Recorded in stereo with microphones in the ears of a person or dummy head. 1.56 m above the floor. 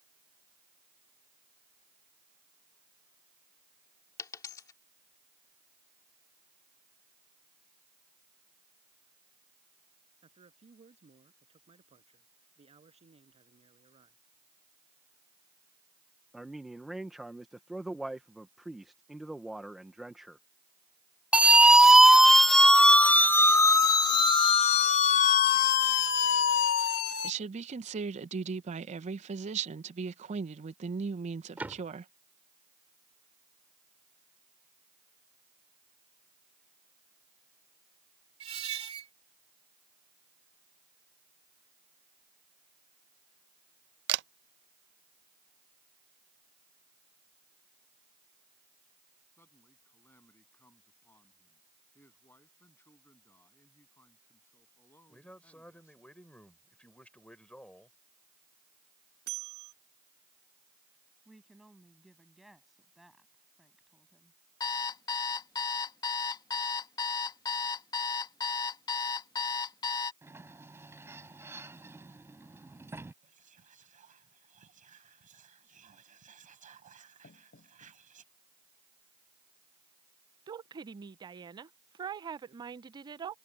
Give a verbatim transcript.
After a few words more, I took my departure, the hour she named having nearly arrived. Armenian rain charm is to throw the wife of a priest into the water and drench her. It should be considered a duty by every physician to be acquainted with the new means of cure. Suddenly, calamity comes upon him. His wife and children die, and he finds himself alone. Wait outside in the waiting room, if you wish to wait at all. We can only give a guess at that, Frank told him. Don't pity me, Diana, for I haven't minded it at all.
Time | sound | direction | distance
4.2 | a dropped coin | 15° left (ahead or behind) | ?
10.2 | a man speaking | 30° right (ahead or behind) | ?
16.3 | a man speaking | centre (ahead or behind) | ?
21.3 | a siren | 10° right (ahead or behind) | ?
27.2 | a woman speaking | 45° right (ahead or behind) | ?
31.6 | a door slam | 5° right (ahead or behind) | ?
38.4 | a squeak | 35° right (ahead or behind) | ?
44.1 | a camera shutter | 55° right (ahead or behind) | ?
49.4 | a man speaking | 15° left (ahead or behind) | ?
55.1 | a man speaking | 10° left (ahead or behind) | ?
59.3 | a bell | 50° right (ahead or behind) | ?
61.2 | a woman speaking | centre (ahead or behind) | ?
64.6 | an alarm clock | 20° left (ahead or behind) | ?
70.2 | a sliding door | 15° right (ahead or behind) | ?
73.2 | whispering | 35° right (ahead or behind) | ?
77.2 | knocking | 65° left (ahead or behind) | ?
80.5 | a woman speaking | 20° right (ahead or behind) | ?